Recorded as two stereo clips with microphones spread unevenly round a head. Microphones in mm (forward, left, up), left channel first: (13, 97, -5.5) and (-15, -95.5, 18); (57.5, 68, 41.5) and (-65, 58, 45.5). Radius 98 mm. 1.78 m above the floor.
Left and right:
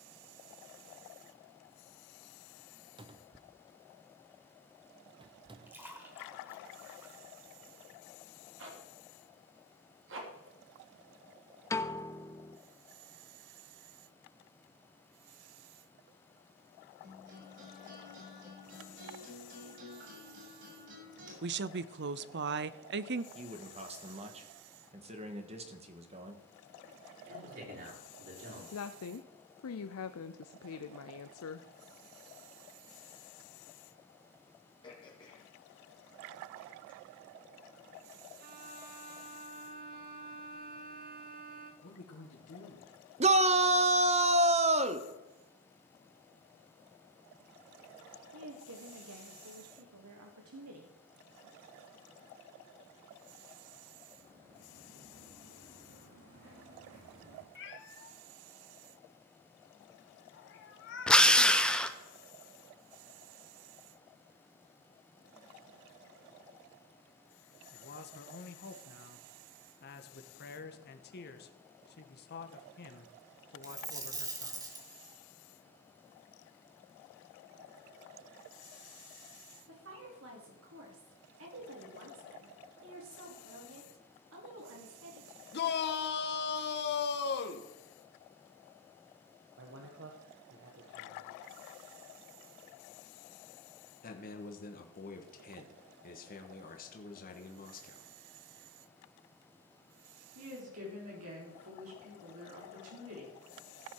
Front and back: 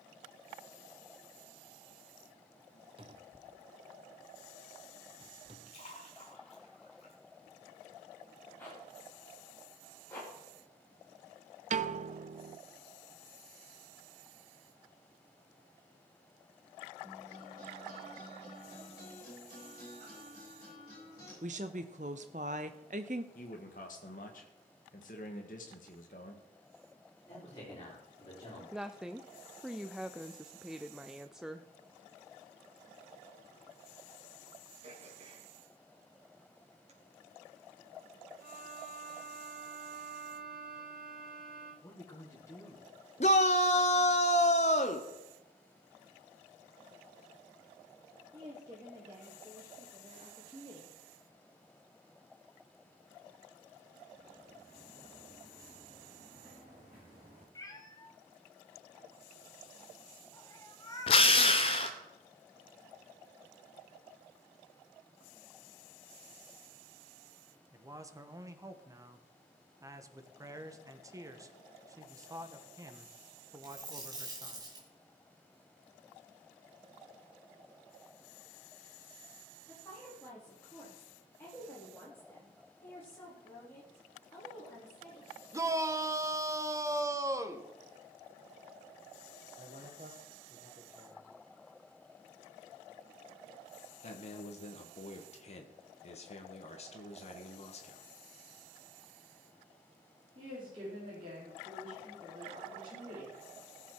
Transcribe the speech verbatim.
We shall be close by. I think he wouldn't cost them much, considering the distance he was going. Had to take it out for the gentleman. Nothing, for you have anticipated my answer. What are we going to do? Goal! He is giving the gang foolish people their opportunity. Was her only hope now, as with prayers and tears she besought of him to watch over her son. The fireflies, of course. Everybody wants them. They are so brilliant, a little unsteady. Goal! That man was then a boy of ten. And his family are still residing in Moscow. He has given the gang foolish people their opportunity.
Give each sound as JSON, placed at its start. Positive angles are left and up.
{"t": 3.0, "sound": "a cupboard door", "azimuth_deg": -140, "distance_m": 0.6}
{"t": 5.7, "sound": "a splash", "azimuth_deg": -30, "distance_m": 1.8}
{"t": 8.6, "sound": "a zipper", "azimuth_deg": -75, "distance_m": 2.5}
{"t": 11.7, "sound": "a piano", "azimuth_deg": 160, "distance_m": 0.6}
{"t": 17.0, "sound": "a guitar", "azimuth_deg": -70, "distance_m": 6.0}
{"t": 21.4, "sound": "a woman speaking", "azimuth_deg": -125, "distance_m": 0.6}
{"t": 23.4, "sound": "a man speaking", "azimuth_deg": -45, "distance_m": 1.5}
{"t": 27.3, "sound": "a man speaking", "azimuth_deg": -65, "distance_m": 5.0}
{"t": 28.7, "sound": "a woman speaking", "azimuth_deg": 100, "distance_m": 0.6}
{"t": 34.8, "sound": "throat clearing", "azimuth_deg": 150, "distance_m": 3.5}
{"t": 38.4, "sound": "a violin", "azimuth_deg": -140, "distance_m": 2.5}
{"t": 41.8, "sound": "a man speaking", "azimuth_deg": 70, "distance_m": 2.5}
{"t": 43.2, "sound": "a shout", "azimuth_deg": -50, "distance_m": 0.7}
{"t": 48.3, "sound": "a woman speaking", "azimuth_deg": -105, "distance_m": 1.4}
{"t": 54.1, "sound": "footsteps", "azimuth_deg": -75, "distance_m": 6.0}
{"t": 57.5, "sound": "a cat meowing", "azimuth_deg": 60, "distance_m": 1.5}
{"t": 61.1, "sound": "a drill", "azimuth_deg": -10, "distance_m": 0.6}
{"t": 67.7, "sound": "a man speaking", "azimuth_deg": 125, "distance_m": 1.4}
{"t": 73.6, "sound": "a dropped coin", "azimuth_deg": -135, "distance_m": 1.8}
{"t": 79.7, "sound": "a woman speaking", "azimuth_deg": -75, "distance_m": 3.5}
{"t": 85.5, "sound": "a shout", "azimuth_deg": 120, "distance_m": 1.4}
{"t": 89.6, "sound": "a man speaking", "azimuth_deg": -120, "distance_m": 1.4}
{"t": 94.0, "sound": "a man speaking", "azimuth_deg": 35, "distance_m": 1.4}
{"t": 100.3, "sound": "a woman speaking", "azimuth_deg": -110, "distance_m": 4.0}